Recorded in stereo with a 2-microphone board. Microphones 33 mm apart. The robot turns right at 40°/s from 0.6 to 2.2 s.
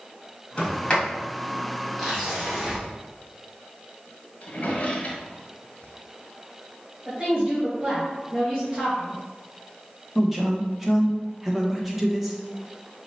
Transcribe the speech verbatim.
But things do look black. No use of talking. Oh, John, John, have I brought you to this?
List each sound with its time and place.
0.6 s a sliding door: 45° left (ahead or behind), 1.8 m; by 2.8 s 10° right (ahead or behind), 1.8 m
4.4 s a drawer: 50° left (ahead or behind), 1.3 m
7.0 s a woman speaking: 30° right (ahead or behind), 2 m
10.2 s a man speaking: 10° right (ahead or behind), 1.1 m